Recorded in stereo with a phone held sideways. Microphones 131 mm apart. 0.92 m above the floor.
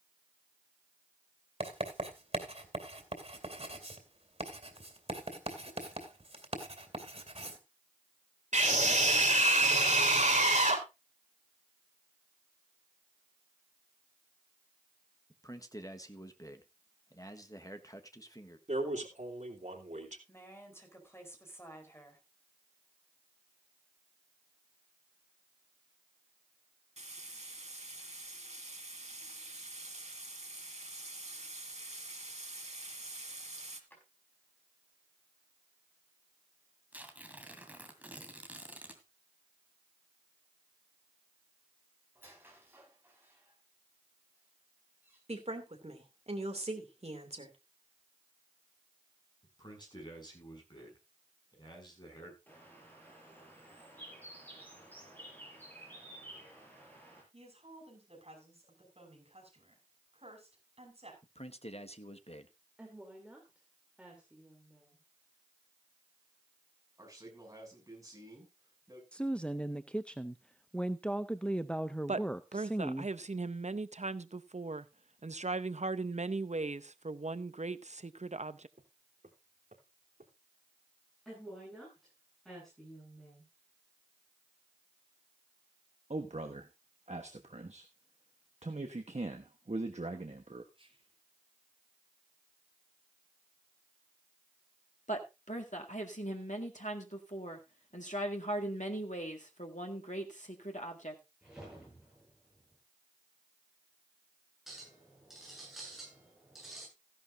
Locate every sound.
1.6 s writing: 55° right (ahead or behind), 2.5 m
8.5 s a scream: 70° right (ahead or behind), 4 m
15.3 s a man speaking: 25° left (ahead or behind), 1.3 m
18.7 s a man speaking: 70° right (ahead or behind), 3 m
20.3 s a woman speaking: 20° left (ahead or behind), 4.5 m
27.0 s frying: 60° right (ahead or behind), 1.7 m
33.9 s a drawer: 15° left (ahead or behind), 5 m
36.9 s tearing paper: 10° right (ahead or behind), 2.5 m
42.1 s a squeak: 15° right (ahead or behind), 5.5 m
45.3 s a woman speaking: 55° right (ahead or behind), 2.5 m
49.4 s a man speaking: 35° left (ahead or behind), 7 m
52.5 s a bird: 15° left (ahead or behind), 6 m
57.3 s a woman speaking: 50° right (ahead or behind), 6.5 m
61.2 s a man speaking: 50° left (ahead or behind), 1.1 m
62.8 s a woman speaking: 10° right (ahead or behind), 3.5 m
67.0 s a man speaking: 25° right (ahead or behind), 7.5 m
69.1 s a woman speaking: 10° left (ahead or behind), 0.5 m
72.1 s a woman speaking: 60° right (ahead or behind), 0.6 m
78.8 s footsteps: 75° right (ahead or behind), 4 m; by 80.3 s 80° right, 5 m
81.2 s a woman speaking: centre (ahead or behind), 10 m
86.1 s a man speaking: 60° right (ahead or behind), 1.2 m
90.7 s whispering: 45° right (ahead or behind), 5 m
95.1 s a woman speaking: 65° left (ahead or behind), 1.9 m
101.4 s a whoosh: 5° right (ahead or behind), 10 m
104.7 s a clink: centre (ahead or behind), 8.5 m